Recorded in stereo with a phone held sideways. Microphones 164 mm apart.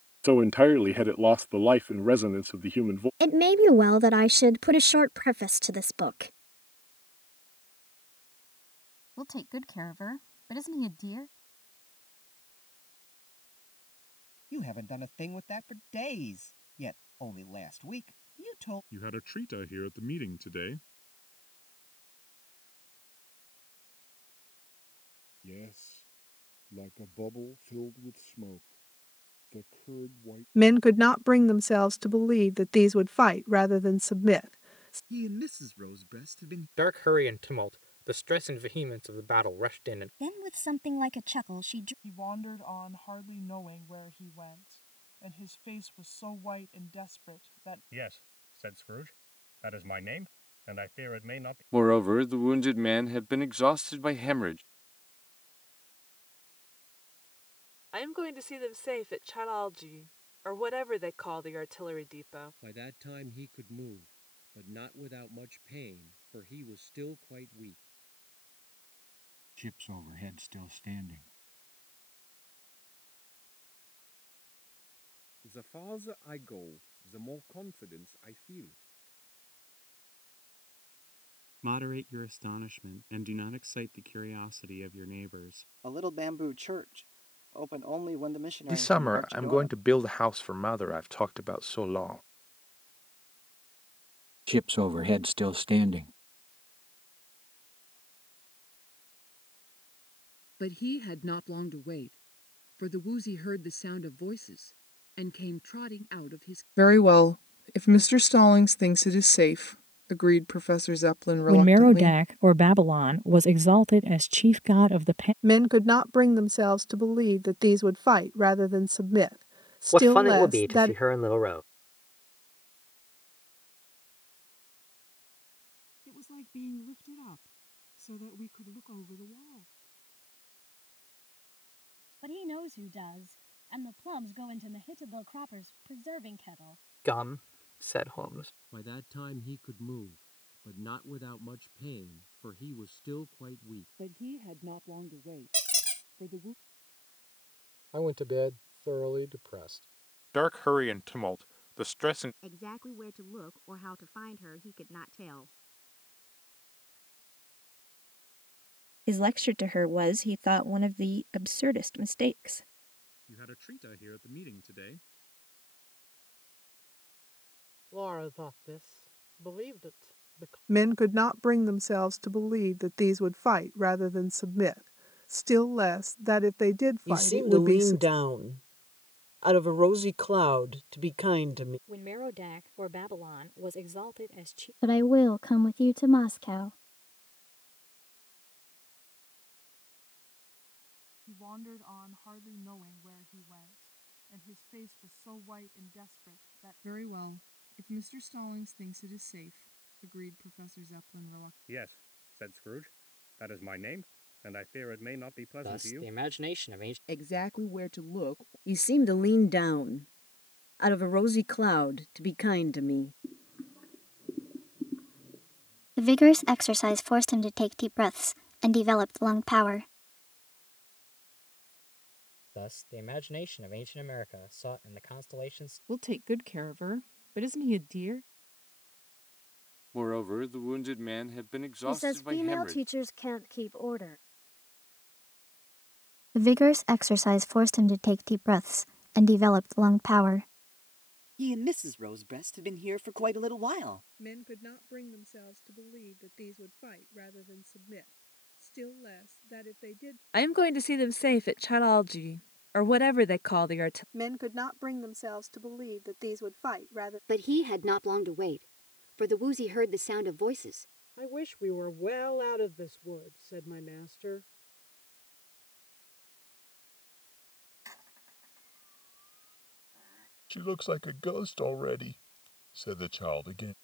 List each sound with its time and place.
0.2 s a man speaking: 10° right (ahead or behind)
3.2 s a woman speaking: 70° right (ahead or behind)
9.2 s a woman speaking: 20° left (ahead or behind)
14.5 s a man speaking: 45° left (ahead or behind)
18.9 s a man speaking: 60° left (ahead or behind)
25.4 s a man speaking: 45° left (ahead or behind)
30.6 s a woman speaking: centre (ahead or behind)
35.1 s a man speaking: 80° right
36.8 s a man speaking: 80° right
40.2 s a woman speaking: 50° right (ahead or behind)
42.0 s a woman speaking: 35° left (ahead or behind)
47.9 s a man speaking: 70° right (ahead or behind)
51.7 s a man speaking: 5° right (ahead or behind)
57.9 s a woman speaking: 5° right (ahead or behind)
62.6 s a man speaking: 80° right
69.6 s a man speaking: 50° right (ahead or behind)
75.4 s a man speaking: 10° left (ahead or behind)
81.6 s a man speaking: 50° right (ahead or behind)
85.8 s a man speaking: 40° right (ahead or behind)
88.7 s a man speaking: 5° left (ahead or behind)
94.5 s a man speaking: 30° right (ahead or behind)
100.6 s a woman speaking: 65° left (ahead or behind)
106.8 s a woman speaking: 75° left (ahead or behind)
111.5 s a woman speaking: 45° right (ahead or behind)
115.4 s a woman speaking: 25° right (ahead or behind)
119.9 s a man speaking: 10° left (ahead or behind)
126.1 s a woman speaking: 40° left (ahead or behind)
132.2 s a woman speaking: 40° right (ahead or behind)
137.1 s a man speaking: 10° left (ahead or behind)
138.7 s a man speaking: 25° left (ahead or behind)
144.0 s a woman speaking: 55° right (ahead or behind)
145.5 s a squeak: 45° left (ahead or behind)
147.9 s a man speaking: 30° right (ahead or behind)
150.3 s a man speaking: centre (ahead or behind)
152.4 s a woman speaking: 5° left (ahead or behind)
159.1 s a woman speaking: 55° right (ahead or behind)
163.3 s a man speaking: 85° left
167.9 s a man speaking: 5° right (ahead or behind)
170.7 s a woman speaking: 20° right (ahead or behind)
177.1 s a woman speaking: 35° right (ahead or behind)
181.9 s a woman speaking: 45° right (ahead or behind)
184.8 s a woman speaking: 25° left (ahead or behind)
191.3 s a woman speaking: 15° right (ahead or behind)
196.8 s a woman speaking: 70° right (ahead or behind)
201.7 s a man speaking: 15° right (ahead or behind)
205.6 s a man speaking: 75° right (ahead or behind)
207.1 s a woman speaking: 65° left (ahead or behind)
208.7 s a woman speaking: 70° left (ahead or behind)
213.2 s boiling: 5° left (ahead or behind)
216.0 s a woman speaking: centre (ahead or behind)
222.6 s a man speaking: 55° left (ahead or behind)
225.9 s a woman speaking: 45° right (ahead or behind)
229.9 s a man speaking: centre (ahead or behind)
231.9 s a woman speaking: 15° left (ahead or behind)
236.3 s a woman speaking: 15° right (ahead or behind)
241.4 s a man speaking: 50° right (ahead or behind)
244.2 s a woman speaking: 70° left (ahead or behind)
250.3 s a woman speaking: 65° left (ahead or behind)
254.1 s a woman speaking: 20° right (ahead or behind)
257.3 s a woman speaking: 80° right
261.2 s a woman speaking: 75° left (ahead or behind)
267.9 s a squeak: 20° right (ahead or behind)
270.5 s a man speaking: 30° left (ahead or behind)